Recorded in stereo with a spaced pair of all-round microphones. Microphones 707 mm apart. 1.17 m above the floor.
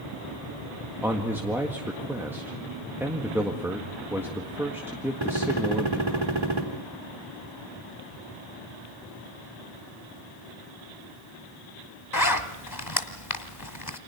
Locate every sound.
1.0 s a man speaking: 5° right (ahead or behind), 1.7 m
5.2 s a gunshot: 40° right (ahead or behind), 4 m
12.1 s a zipper: 30° left (ahead or behind), 1.5 m